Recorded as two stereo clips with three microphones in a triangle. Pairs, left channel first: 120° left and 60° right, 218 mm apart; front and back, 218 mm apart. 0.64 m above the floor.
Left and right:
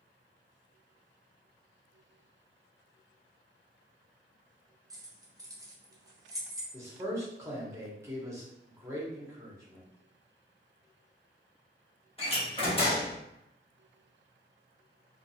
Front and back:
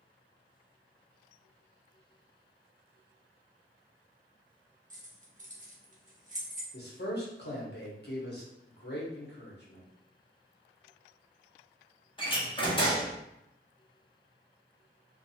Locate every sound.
4.9 s keys jangling: 135° right, 0.6 m
6.7 s a man speaking: 10° left, 0.8 m
12.2 s a door slam: 65° left, 0.7 m